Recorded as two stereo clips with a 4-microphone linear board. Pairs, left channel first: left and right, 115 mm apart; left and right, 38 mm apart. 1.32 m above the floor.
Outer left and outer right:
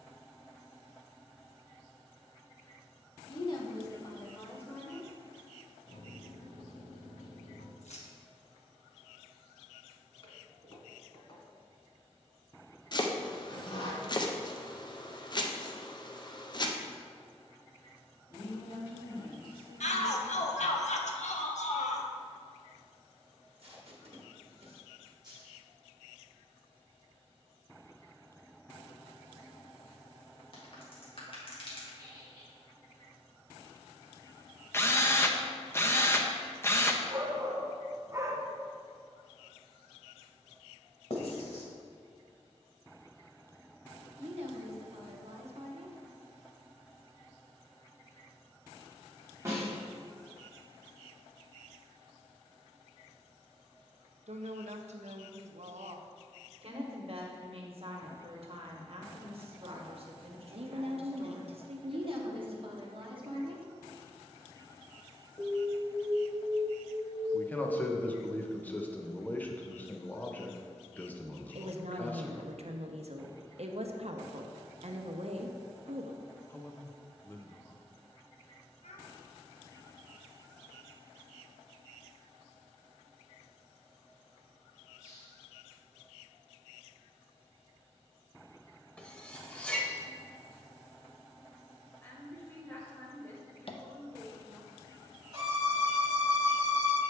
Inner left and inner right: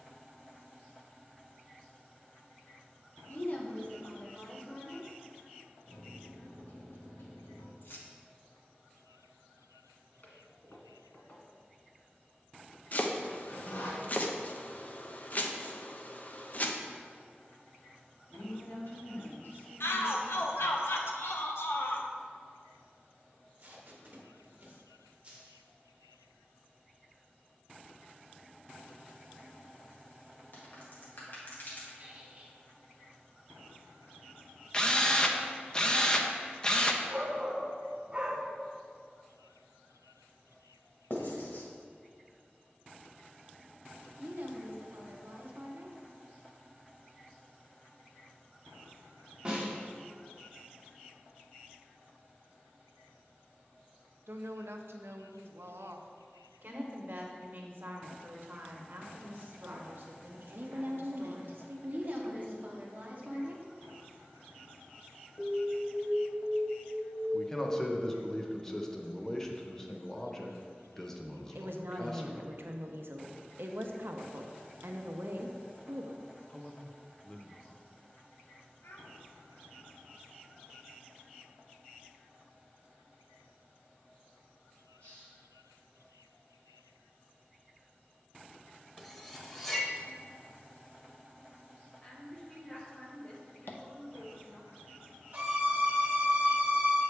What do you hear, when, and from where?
3.3 s a woman speaking: 50° left (ahead or behind), 0.9 m; by 5.1 s 15° left (ahead or behind), 3 m
5.9 s a microwave: 85° left, 1.8 m
7.8 s keys jangling: 70° left (ahead or behind), 1.0 m
10.2 s a toilet flushing: 50° left (ahead or behind), 1.9 m
12.9 s chopping: 40° left (ahead or behind), 0.5 m
18.3 s a woman speaking: 50° left (ahead or behind), 2.0 m
19.8 s a shout: 80° left, 0.8 m
23.3 s tape being pulled: 55° right (ahead or behind), 1.2 m
25.2 s a dropped coin: 35° right (ahead or behind), 2.5 m
30.5 s a crack: 50° left (ahead or behind), 1.6 m
32.0 s a squeak: 35° right (ahead or behind), 1.2 m
34.7 s a drill: 20° left (ahead or behind), 0.5 m
37.1 s a shout: 25° right (ahead or behind), 0.6 m
41.1 s writing: 65° left (ahead or behind), 1.2 m
44.2 s a woman speaking: 60° right (ahead or behind), 1.2 m
49.5 s a snare drum: 25° right (ahead or behind), 1.8 m
54.3 s a woman speaking: 80° right, 0.6 m
56.6 s a woman speaking: 60° right (ahead or behind), 1.1 m
60.5 s a woman speaking: 60° right (ahead or behind), 0.7 m
61.9 s a woman speaking: 50° right (ahead or behind), 1.1 m
65.4 s an alarm: 35° left (ahead or behind), 0.8 m
67.3 s a man speaking: 15° left (ahead or behind), 0.7 m
71.5 s a woman speaking: 65° right (ahead or behind), 0.6 m
76.5 s a man speaking: 25° left (ahead or behind), 0.7 m
78.8 s a child speaking: 70° left (ahead or behind), 0.7 m
85.0 s a hiss: 30° left (ahead or behind), 2.5 m
89.0 s cutlery clinking: 10° left (ahead or behind), 0.8 m
92.0 s a woman speaking: 20° left (ahead or behind), 1.4 m
93.7 s tapping: 55° left (ahead or behind), 0.5 m
95.3 s a violin: 50° right (ahead or behind), 1.3 m